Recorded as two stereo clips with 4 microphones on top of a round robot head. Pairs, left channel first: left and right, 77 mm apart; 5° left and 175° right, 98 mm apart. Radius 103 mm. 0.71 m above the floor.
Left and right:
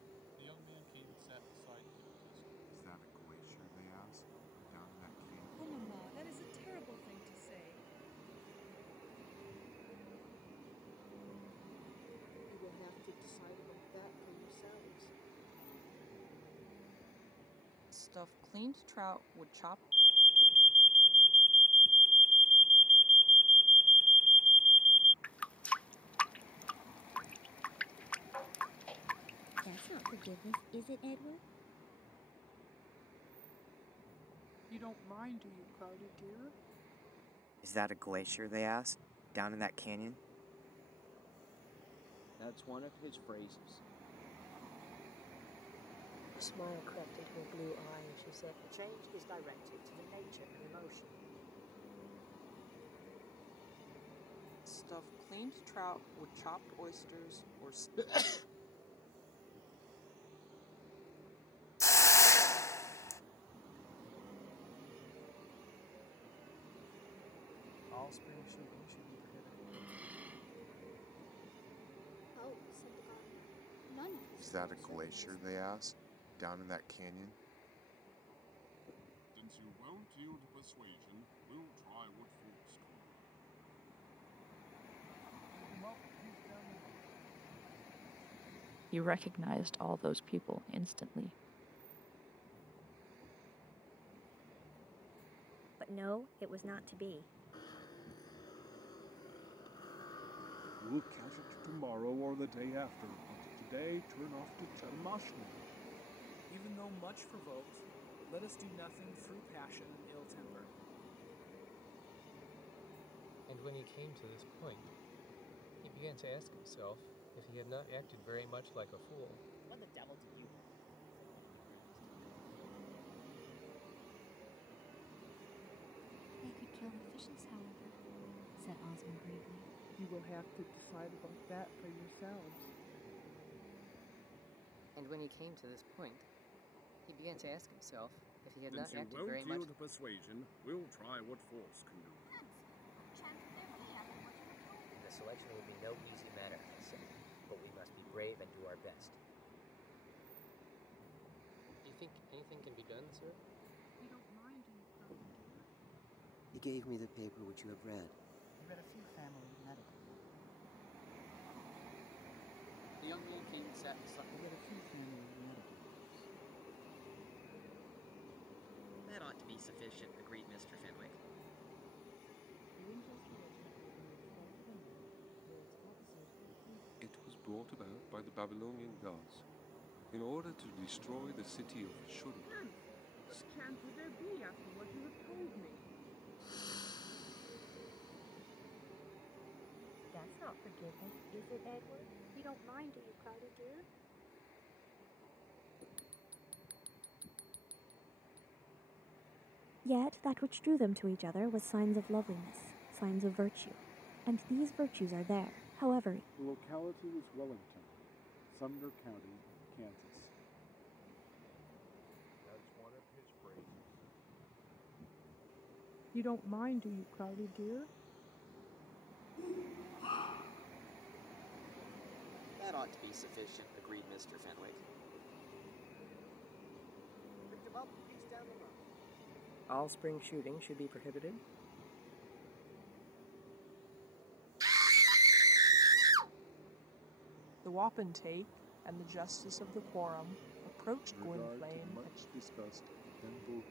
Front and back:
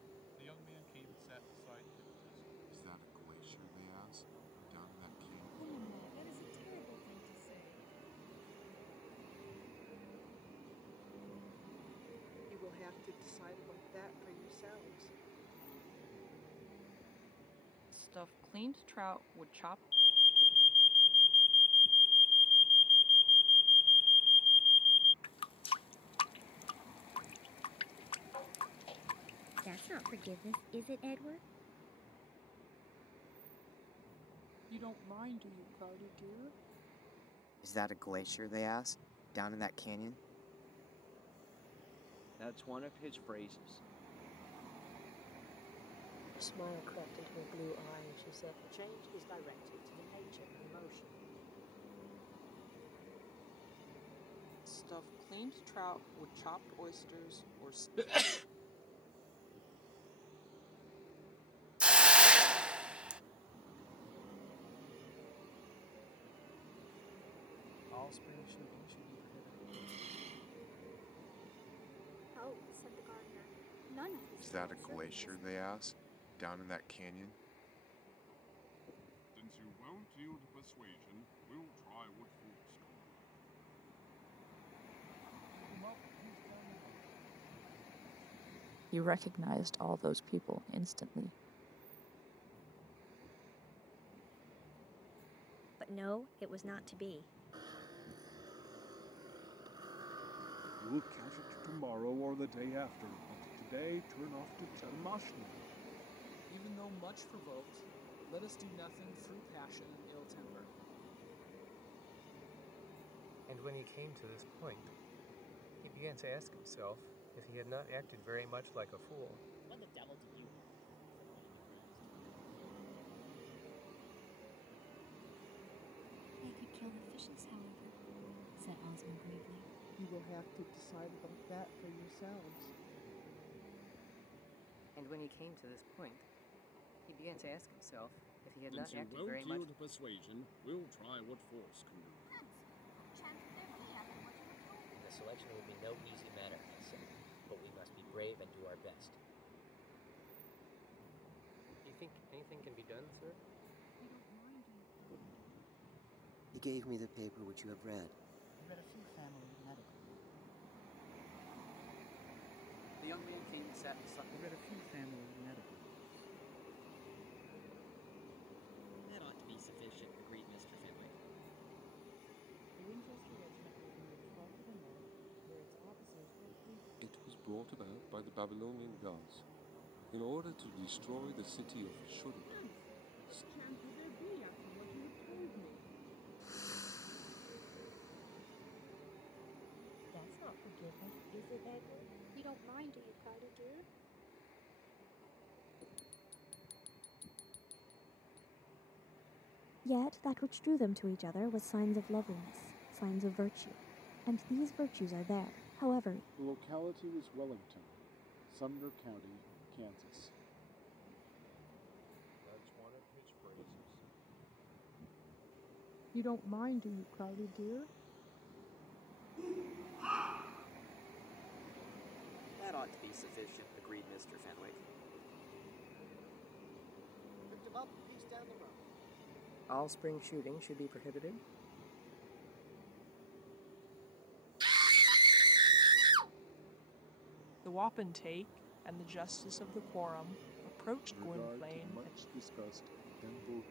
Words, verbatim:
The young man came and sat beside him. Is that a glacier, they asked, down in that canyon? Oh, Mama, that is a terrible thing to say. You will have to decide about that for yourselves. Stuff cleaned trout with chopped That's not forgiveness, is it, Edward? You don't mind, do you, Cloudy dear? Is that a glacier, they asked, down in that canyon? That's one of his phrases. A smile crept into her blue eye and she said, the change is directed to the nature of emotion. Stuff cleaned trout with chopped oysters or all spring shooting should be prohibited. Oh, said the gardener. None of this. Is that a glacier, they asked, down in that canyon? Since you won't yield to persuasion, we'll try what folks call. You recognized all those people instantly. But no, it was not to be. You'll catch it tomorrow or the day after, but today turn off to Chelmashny. Even though much provoked, let us do nothing through passion and ill temper. And when he came to this point, he began to ask himself if he had not acted very much like a fool. What the devil do you want? They could kill the fishes, however, said Osmond gravely. You will have to decide about that for yourselves. And when he came to this point, he began to ask himself if he had Since not acted very much... Since you won't yield to persuasion, we'll try what force can do. The selection will be no easy matter, I said, but we must be brave and do our best. Do you think anything can be done, sir? You don't mind, do you? He gave me the paper which you have read. I read a few family medical. The young man came and sat beside me. I read a few family medical. That ought to be sufficient, agreed Mister Fenwick. It was brought about by the Babylonian gods in order to destroy the city of Shur. What chance would there be after what you have told me? That's not forgiveness, is it, Edward? You don't mind, do you, Cloudy dear? Yet that which drew them to each other was signs of loveliness, signs of virtue. And these virtues are there, however... The locality was Wellington, Sumner County, Kansas. That's one of his phrases. You don't mind, do you, Cloudy dear? That ought to be sufficient, agreed Mister Fenwick. Picked him up, he's down the road. All spring shooting should be prohibited. The wapentake and the justice of the quorum approached Gwynplaine. Much discussed Denville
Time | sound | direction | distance
0.4 | a man speaking | 80° right | ?
2.7 | a man speaking | 150° left | ?
5.6 | a woman speaking | straight ahead | ?
12.5 | a woman speaking | 105° left | ?
17.9 | a woman speaking | 100° right | ?
19.9 | an alarm | 5° right | ?
25.2 | a running tap | 15° left | ?
29.6 | a woman speaking | 110° left | ?
34.7 | a woman speaking | 175° right | ?
37.6 | a man speaking | 40° right | ?
42.4 | a man speaking | 85° left | ?
46.4 | a woman speaking | 50° left | ?
48.6 | a man speaking | 50° right | ?
54.7 | a woman speaking | 50° left | ?
58.0 | a sneeze | 95° left | ?
61.8 | a hiss | 110° left | ?
67.9 | a man speaking | 50° left | ?
69.7 | dishes clattering | 165° right | ?
72.3 | a woman speaking | 115° left | ?
74.4 | a man speaking | 75° right | ?
79.3 | a man speaking | 80° right | ?
85.5 | a man speaking | straight behind | ?
88.9 | a woman speaking | 155° right | ?
95.8 | a woman speaking | 90° right | ?
97.5 | a zipper | 135° left | ?
100.8 | a man speaking | 125° right | ?
106.5 | a man speaking | 40° left | ?
113.5 | a man speaking | 120° left | ?
119.7 | a man speaking | 45° left | ?
126.4 | a woman speaking | 175° left | ?
130.0 | a woman speaking | 30° left | ?
135.0 | a man speaking | 60° right | ?
138.7 | a man speaking | 30° left | ?
142.3 | a woman speaking | 55° left | ?
144.9 | a man speaking | 45° left | ?
151.8 | a man speaking | 105° right | ?
154.0 | a woman speaking | 5° left | ?
156.5 | a man speaking | 135° left | ?
158.6 | a man speaking | 45° left | ?
163.0 | a man speaking | 60° left | ?
164.3 | a man speaking | 110° left | ?
169.1 | a man speaking | 10° left | ?
172.8 | a woman speaking | 115° left | ?
177.0 | a man speaking | 175° left | ?
182.4 | a woman speaking | 20° left | ?
186.4 | breathing | 60° left | ?
190.1 | a woman speaking | 20° left | ?
192.3 | a woman speaking | 155° right | ?
195.8 | a bell | 15° right | ?
199.8 | a woman speaking | 40° right | ?
206.4 | a man speaking | 150° left | ?
212.4 | a man speaking | 160° left | ?
216.1 | a woman speaking | 40° left | ?
219.4 | a shout | 105° left | ?
222.6 | a man speaking | 60° right | ?
227.5 | a man speaking | 145° left | ?
229.7 | a man speaking | 45° left | ?
234.6 | a scream | 130° right | ?
237.7 | a woman speaking | 80° right | ?
241.1 | a man speaking | 130° right | ?